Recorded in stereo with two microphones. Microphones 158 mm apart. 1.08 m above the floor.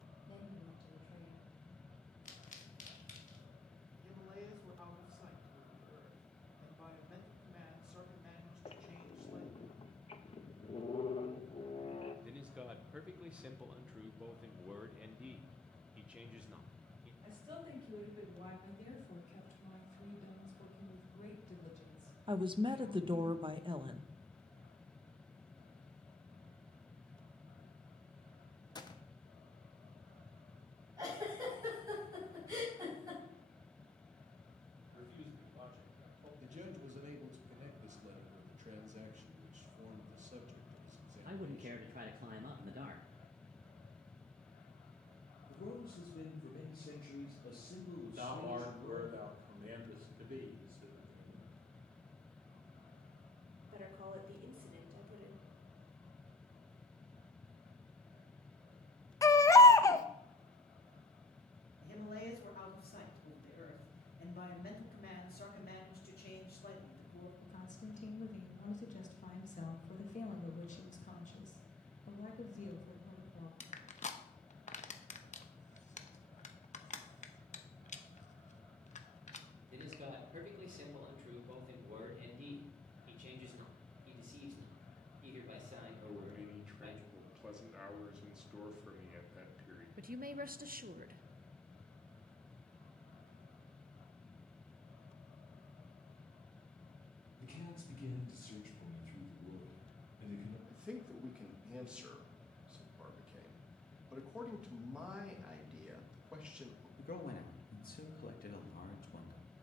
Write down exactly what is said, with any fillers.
Then he went to the tree. Himalayas were out of sight with the earth, and by a mental command, Sargon managed to change slightly. Then is God perfectly simple and true both in word and deed. He changes not. I still think you would have been wise, and therefore kept my three bones working with great diligence. I was met at the door by Ellen. The judge was unable to connect this letter with the transaction which formed the subject of his examination. I wouldn't care to try to climb up in the dark. The rose has been for many centuries a symbol of thou art where thou commandest to be, said the king. Better call it the incident, I put in. The Himalayas were out of sight with the earth, and by a mental command, Sargon managed to change slightly the course. Constantine Levine wanted to justify himself for the failing of which he was conscious, a lack of zeal for protocol. It is God, perfectly simple and true both in word and deed. He changes not, he deceives not, either by sign or word. Many tranquil, pleasant hours in store for me at that period. But you may rest assured. The cats began to search for me through the wood, and they could. I think that we can answer, said Barbicane. But according to my idea, the question. The girl went out and soon collected a large bundle.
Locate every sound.
0.3 s a woman speaking: 30° left (ahead or behind), 1.9 m
2.2 s a pop: 50° left (ahead or behind), 1.6 m
4.0 s a man speaking: 5° right (ahead or behind), 3 m
8.7 s a squeak: 35° left (ahead or behind), 0.6 m
12.2 s a man speaking: 5° right (ahead or behind), 0.8 m
17.2 s a woman speaking: 30° right (ahead or behind), 4.5 m
18.6 s a woman speaking: 50° left (ahead or behind), 3 m
22.3 s a woman speaking: 30° right (ahead or behind), 0.7 m
28.8 s a gunshot: 25° left (ahead or behind), 0.7 m
31.0 s a giggle: 25° right (ahead or behind), 4.5 m
34.9 s a man speaking: 30° right (ahead or behind), 6 m
36.4 s a man speaking: 50° right (ahead or behind), 1.5 m
41.2 s a man speaking: 65° right (ahead or behind), 0.8 m
45.5 s a man speaking: 70° left (ahead or behind), 1.4 m
48.2 s a man speaking: 65° right (ahead or behind), 2.5 m
53.7 s a woman speaking: 65° right (ahead or behind), 2.5 m
59.2 s a baby crying: 20° left (ahead or behind), 0.6 m
61.8 s a man speaking: 75° left (ahead or behind), 2.5 m
67.4 s a woman speaking: 50° left (ahead or behind), 1.6 m
73.6 s crushing: 50° left (ahead or behind), 0.8 m
79.7 s a man speaking: 55° right (ahead or behind), 3 m
86.0 s a man speaking: 5° right (ahead or behind), 1.9 m
90.0 s a woman speaking: 65° right (ahead or behind), 0.5 m
97.4 s a man speaking: 65° left (ahead or behind), 3.5 m
100.7 s a man speaking: 5° right (ahead or behind), 1.7 m
107.0 s a man speaking: 70° left (ahead or behind), 1.4 m